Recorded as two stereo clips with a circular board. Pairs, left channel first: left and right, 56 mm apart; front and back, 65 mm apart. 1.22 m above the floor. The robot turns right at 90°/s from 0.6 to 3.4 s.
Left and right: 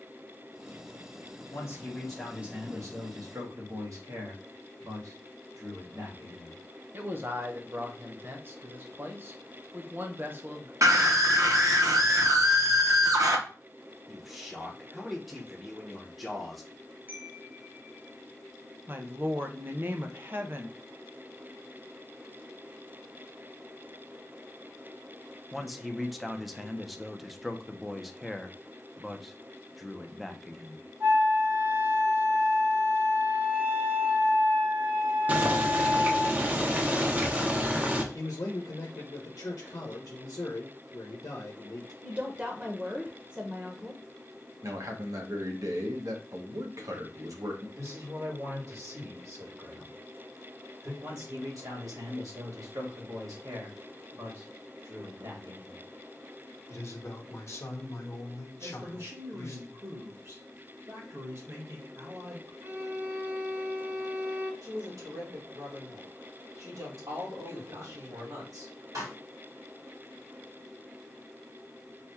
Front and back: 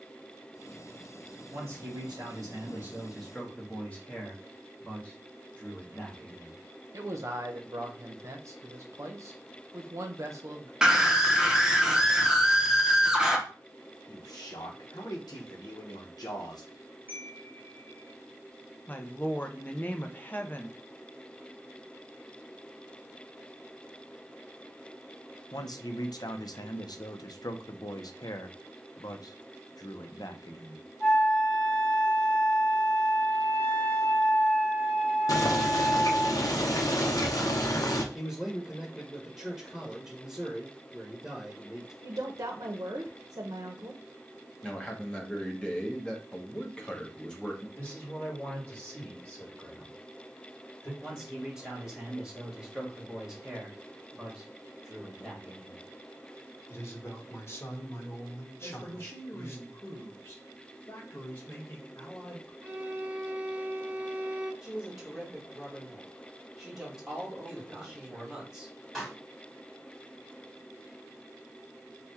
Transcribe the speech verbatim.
Once he reached out his hand as though to stroke the boy's hair, but drew it back again. It was I that brought him thence to this place, with one vessel of... You shark, how many teeth have you in your jaws? My lord, in the name of heaven. Once he reached out his hand as though to stroke the boy's hair, but drew it back again. He was later connected with the Church College in Missouri, where he died late. You don't doubt my word, said my uncle. Now it happened that very day that a woodcutter was working. This is what I wanted to see, said Graham. Once he reached out his hand as though to stroke the boy's hair, but drew it back again. It is about my son, my only child. As the machinery improves, factories making allied... She was a terrific rubber duck. She jumps all over the machine for months.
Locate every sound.
1.5 s a man speaking: 120° left, 1.4 m; by 6.6 s 70° right, 1.4 m
6.9 s a man speaking: 140° right, 0.8 m
10.8 s a scream: 105° right, 0.9 m
14.1 s a man speaking: straight ahead, 0.8 m
17.1 s a chime: 135° right, 1.3 m
18.9 s a woman speaking: 55° right, 0.5 m
25.5 s a man speaking: straight ahead, 0.6 m
31.0 s a flute: 50° right, 1.5 m
35.3 s boiling: 25° right, 0.7 m
38.1 s a man speaking: 100° left, 0.8 m
42.0 s a woman speaking: 155° right, 0.7 m
44.6 s a man speaking: 75° right, 1.1 m
47.8 s a man speaking: 65° right, 2 m
51.0 s a man speaking: 100° right, 1.7 m
56.7 s a man speaking: 50° left, 1.0 m
58.6 s a man speaking: 60° right, 1.8 m
62.6 s a violin: 125° right, 0.8 m
64.6 s a woman speaking: 95° right, 1.9 m
67.4 s a man speaking: 100° right, 2.0 m
68.9 s a pop: 90° right, 2 m